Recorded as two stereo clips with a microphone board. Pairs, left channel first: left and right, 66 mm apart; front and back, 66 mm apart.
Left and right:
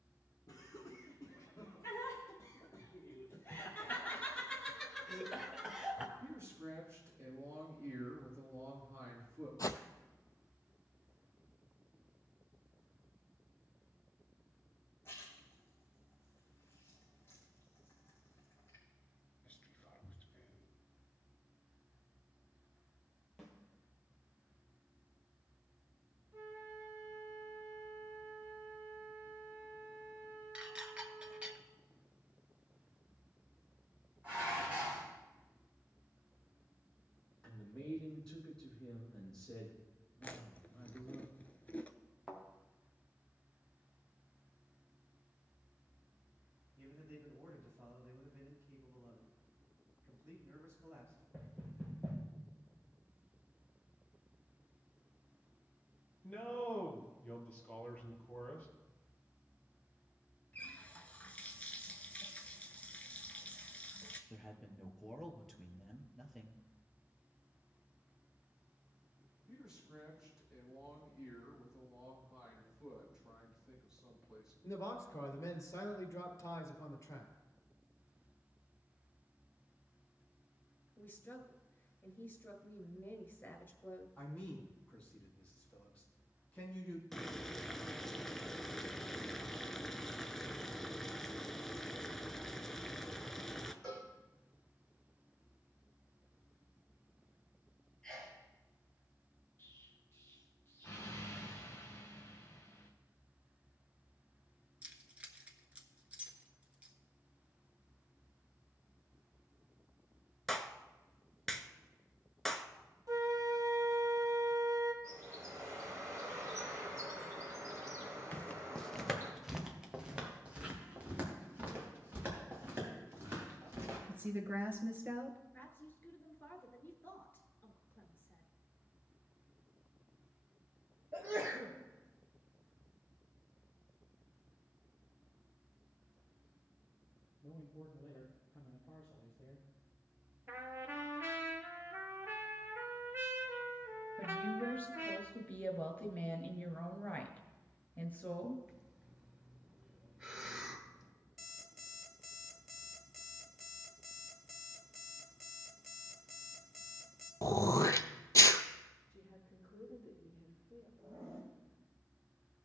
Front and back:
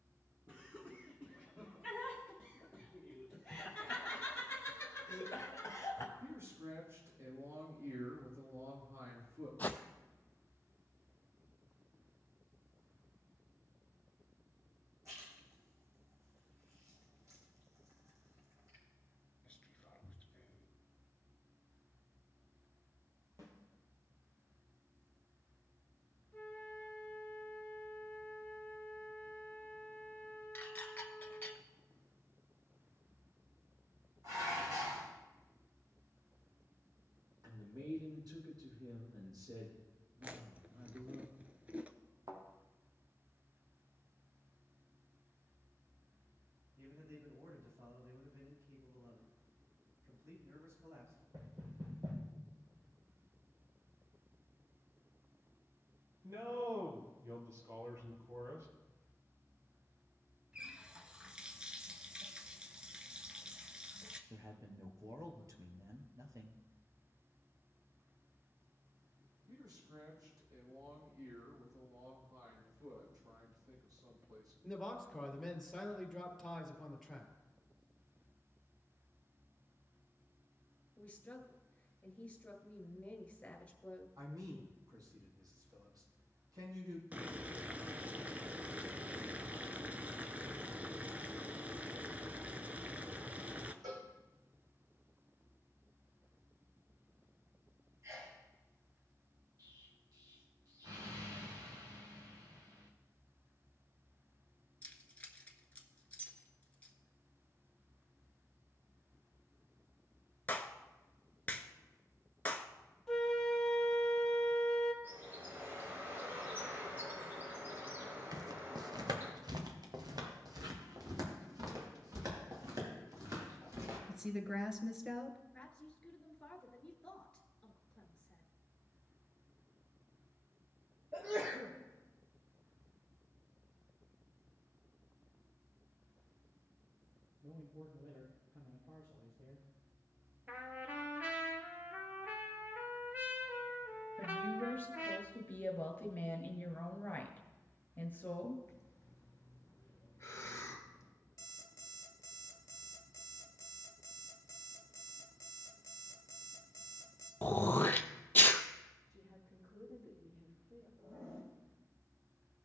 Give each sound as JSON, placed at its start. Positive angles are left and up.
{"t": 0.5, "sound": "laughter", "azimuth_deg": 115, "distance_m": 3.5}
{"t": 6.2, "sound": "a man speaking", "azimuth_deg": -135, "distance_m": 5.0}
{"t": 9.6, "sound": "a whoosh", "azimuth_deg": 60, "distance_m": 0.6}
{"t": 15.1, "sound": "a splash", "azimuth_deg": 140, "distance_m": 3.5}
{"t": 19.4, "sound": "whispering", "azimuth_deg": 50, "distance_m": 1.1}
{"t": 23.4, "sound": "a snare drum", "azimuth_deg": 175, "distance_m": 3.0}
{"t": 26.3, "sound": "a flute", "azimuth_deg": -70, "distance_m": 1.8}
{"t": 30.6, "sound": "dishes clattering", "azimuth_deg": -30, "distance_m": 0.9}
{"t": 34.2, "sound": "dishes clattering", "azimuth_deg": -160, "distance_m": 4.5}
{"t": 37.4, "sound": "a man speaking", "azimuth_deg": 170, "distance_m": 4.5}
{"t": 40.2, "sound": "chewing", "azimuth_deg": 130, "distance_m": 0.6}
{"t": 42.3, "sound": "a thud", "azimuth_deg": 180, "distance_m": 2.5}
{"t": 46.8, "sound": "a man speaking", "azimuth_deg": -140, "distance_m": 5.5}
{"t": 51.3, "sound": "knocking", "azimuth_deg": -170, "distance_m": 4.5}
{"t": 56.2, "sound": "a man speaking", "azimuth_deg": 155, "distance_m": 2.5}
{"t": 60.5, "sound": "a running tap", "azimuth_deg": 125, "distance_m": 0.8}
{"t": 64.3, "sound": "a man speaking", "azimuth_deg": 180, "distance_m": 1.7}
{"t": 69.5, "sound": "a man speaking", "azimuth_deg": -170, "distance_m": 4.5}
{"t": 74.6, "sound": "a man speaking", "azimuth_deg": 85, "distance_m": 1.9}
{"t": 81.0, "sound": "a woman speaking", "azimuth_deg": 55, "distance_m": 1.7}
{"t": 84.2, "sound": "a man speaking", "azimuth_deg": 160, "distance_m": 3.5}
{"t": 87.1, "sound": "boiling", "azimuth_deg": 165, "distance_m": 0.6}
{"t": 93.8, "sound": "a cowbell", "azimuth_deg": 170, "distance_m": 3.5}
{"t": 98.0, "sound": "a sneeze", "azimuth_deg": 165, "distance_m": 2.5}
{"t": 99.6, "sound": "an explosion", "azimuth_deg": 150, "distance_m": 2.0}
{"t": 104.8, "sound": "keys jangling", "azimuth_deg": -45, "distance_m": 1.1}
{"t": 110.5, "sound": "a clap", "azimuth_deg": 5, "distance_m": 0.9}
{"t": 113.1, "sound": "a flute", "azimuth_deg": -85, "distance_m": 1.3}
{"t": 115.0, "sound": "a bird", "azimuth_deg": -130, "distance_m": 4.0}
{"t": 118.3, "sound": "footsteps", "azimuth_deg": 150, "distance_m": 1.1}
{"t": 124.1, "sound": "a woman speaking", "azimuth_deg": -105, "distance_m": 1.3}
{"t": 125.5, "sound": "a woman speaking", "azimuth_deg": 65, "distance_m": 1.5}
{"t": 131.1, "sound": "a sneeze", "azimuth_deg": -130, "distance_m": 1.9}
{"t": 137.4, "sound": "a man speaking", "azimuth_deg": 155, "distance_m": 2.5}
{"t": 140.5, "sound": "a trumpet", "azimuth_deg": -125, "distance_m": 1.2}
{"t": 144.2, "sound": "a woman speaking", "azimuth_deg": 40, "distance_m": 1.6}
{"t": 148.7, "sound": "breathing", "azimuth_deg": -20, "distance_m": 1.8}
{"t": 151.4, "sound": "an alarm clock", "azimuth_deg": -5, "distance_m": 1.4}
{"t": 157.4, "sound": "throat clearing", "azimuth_deg": 55, "distance_m": 0.5}
{"t": 159.1, "sound": "a woman speaking", "azimuth_deg": 165, "distance_m": 5.5}
{"t": 161.0, "sound": "a zipper", "azimuth_deg": -140, "distance_m": 4.0}